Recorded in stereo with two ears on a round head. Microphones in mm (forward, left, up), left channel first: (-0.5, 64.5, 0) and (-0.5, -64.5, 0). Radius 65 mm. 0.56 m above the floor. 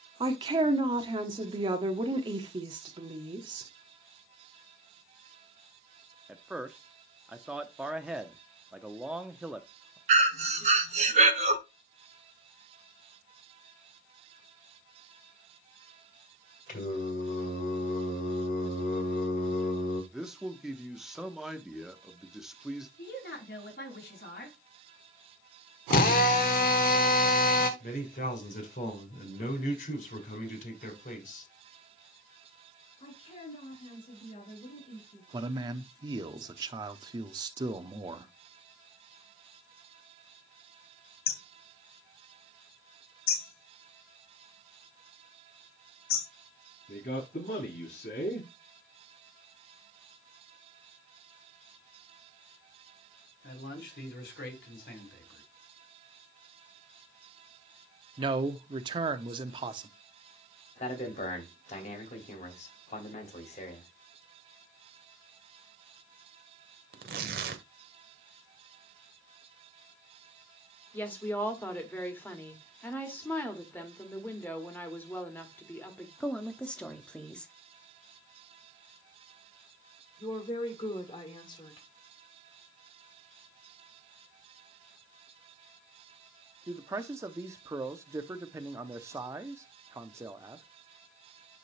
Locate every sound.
0.2 s a woman speaking: 35° right (ahead or behind), 1.1 m
6.3 s a man speaking: 5° right (ahead or behind), 0.6 m
10.1 s breathing: 50° right (ahead or behind), 0.8 m
16.7 s singing: 60° left (ahead or behind), 2 m
20.1 s a man speaking: 5° right (ahead or behind), 0.8 m
23.0 s a woman speaking: 75° left (ahead or behind), 4 m
25.9 s a drill: 65° left (ahead or behind), 1.2 m
27.8 s a man speaking: 55° left (ahead or behind), 2.5 m
33.0 s a woman speaking: 45° left (ahead or behind), 3.5 m
35.3 s a man speaking: 30° right (ahead or behind), 0.7 m
41.3 s hammering: 75° left (ahead or behind), 1.1 m
46.9 s a man speaking: 60° left (ahead or behind), 5.5 m
53.4 s a man speaking: 80° left, 2.5 m
58.2 s a man speaking: 35° right (ahead or behind), 0.7 m
60.8 s a man speaking: 50° left (ahead or behind), 2.5 m
66.9 s tearing paper: 75° right (ahead or behind), 1.0 m
70.9 s a woman speaking: 10° left (ahead or behind), 1.5 m
76.2 s a woman speaking: 5° left (ahead or behind), 0.8 m
80.2 s a woman speaking: 35° left (ahead or behind), 1.6 m
86.7 s a man speaking: 20° right (ahead or behind), 0.6 m